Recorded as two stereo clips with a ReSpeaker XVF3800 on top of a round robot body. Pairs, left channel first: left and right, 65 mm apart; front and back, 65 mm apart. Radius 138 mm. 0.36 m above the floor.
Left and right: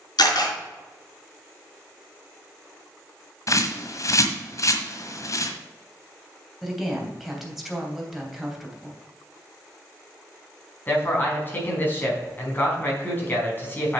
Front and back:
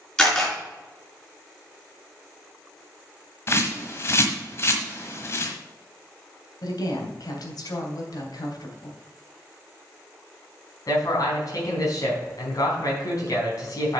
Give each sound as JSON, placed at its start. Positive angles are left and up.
{"t": 0.2, "sound": "a camera shutter", "azimuth_deg": 75, "distance_m": 4.5}
{"t": 3.5, "sound": "a bird", "azimuth_deg": 50, "distance_m": 1.5}
{"t": 6.6, "sound": "a woman speaking", "azimuth_deg": -5, "distance_m": 3.0}
{"t": 10.9, "sound": "a man speaking", "azimuth_deg": 30, "distance_m": 4.0}